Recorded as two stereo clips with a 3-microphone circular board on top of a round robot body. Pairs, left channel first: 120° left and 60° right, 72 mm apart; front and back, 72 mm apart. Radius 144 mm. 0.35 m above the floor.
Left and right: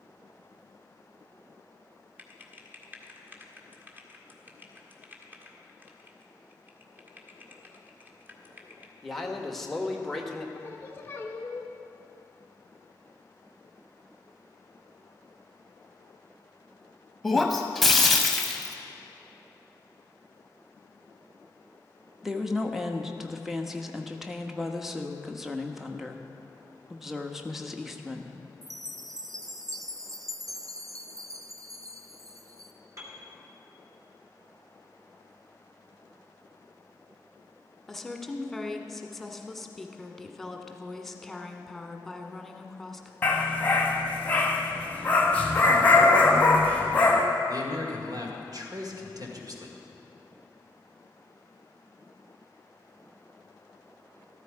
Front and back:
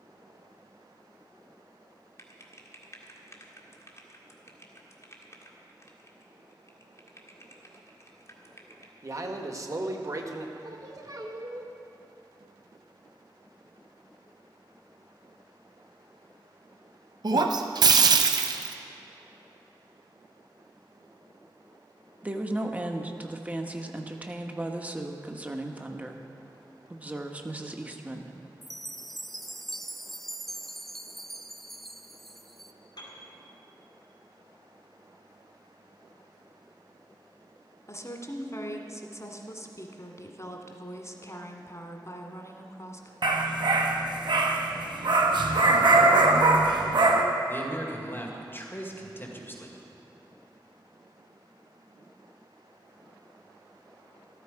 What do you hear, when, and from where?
2.2 s typing on a keyboard: 10° right, 1.8 m
9.0 s a man speaking: 155° right, 1.6 m
10.6 s singing: 170° left, 1.4 m
17.2 s breaking glass: 150° right, 0.7 m
22.2 s a woman speaking: 140° right, 1.2 m
28.6 s a chime: 85° right, 0.8 m
33.0 s a piano: 15° right, 2.5 m
37.9 s a woman speaking: 35° left, 1.5 m
43.2 s a dog barking: 170° right, 1.1 m
47.5 s a man speaking: 55° right, 2 m